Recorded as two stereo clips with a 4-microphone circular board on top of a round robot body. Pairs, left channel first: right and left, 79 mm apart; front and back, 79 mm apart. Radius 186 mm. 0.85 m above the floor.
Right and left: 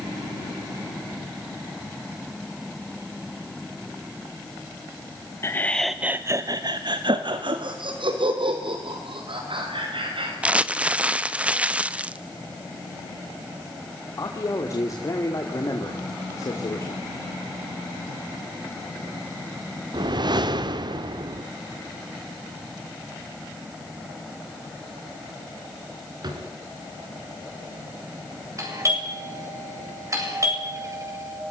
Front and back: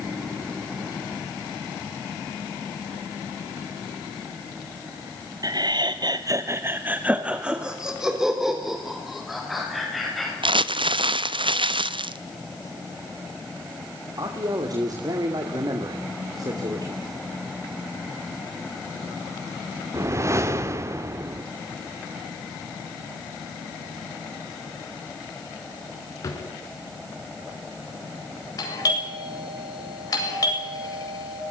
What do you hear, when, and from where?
5.4 s laughter: 145° right, 1.3 m; by 10.3 s 90° left, 6.5 m
10.4 s crumpling: 165° left, 0.9 m
14.2 s a man speaking: 140° right, 2.5 m
19.9 s a whoosh: 125° left, 1.4 m
26.2 s a drawer: 50° left, 3.5 m
28.6 s a doorbell: 40° left, 8 m